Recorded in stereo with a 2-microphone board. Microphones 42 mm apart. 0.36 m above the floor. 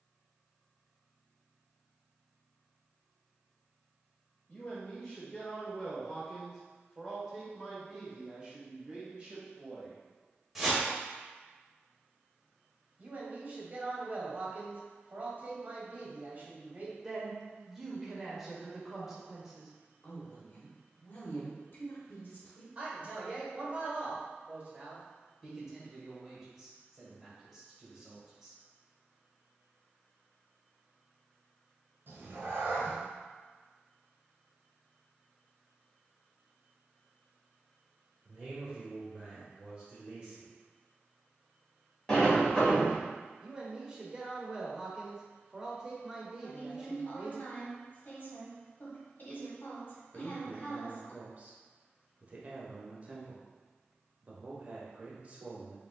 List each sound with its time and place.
4.5 s a man speaking: 20° left (ahead or behind), 1.5 m; by 10.0 s 20° right (ahead or behind), 2.5 m
10.6 s a whoosh: 5° right (ahead or behind), 1.0 m
13.0 s a man speaking: 35° right (ahead or behind), 1.6 m
17.0 s a woman speaking: 5° right (ahead or behind), 1.0 m
20.0 s a woman speaking: 40° left (ahead or behind), 1.2 m
22.8 s a man speaking: 30° right (ahead or behind), 1.4 m
25.4 s a man speaking: 5° right (ahead or behind), 1.8 m
32.1 s a cat meowing: 55° right (ahead or behind), 1.1 m
38.2 s a man speaking: 20° right (ahead or behind), 1.4 m
42.1 s a sliding door: 15° left (ahead or behind), 1.5 m
43.4 s a man speaking: 20° right (ahead or behind), 0.8 m
46.4 s a woman speaking: 50° left (ahead or behind), 1.7 m
50.1 s a man speaking: 35° right (ahead or behind), 1.0 m